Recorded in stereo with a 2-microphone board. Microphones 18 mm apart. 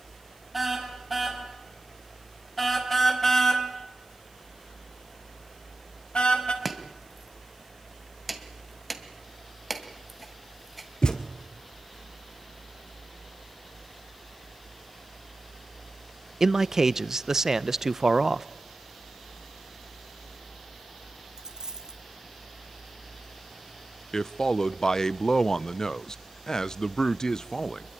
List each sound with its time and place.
0.5 s a car horn: 10° right (ahead or behind), 5.5 m; by 6.5 s 80° left, 3 m
6.7 s chopping: 5° right (ahead or behind), 2 m
11.0 s a thud: 50° left (ahead or behind), 2 m
16.4 s a man speaking: 25° right (ahead or behind), 0.7 m
21.4 s a dropped coin: 45° right (ahead or behind), 1.4 m
24.1 s a man speaking: 35° left (ahead or behind), 0.5 m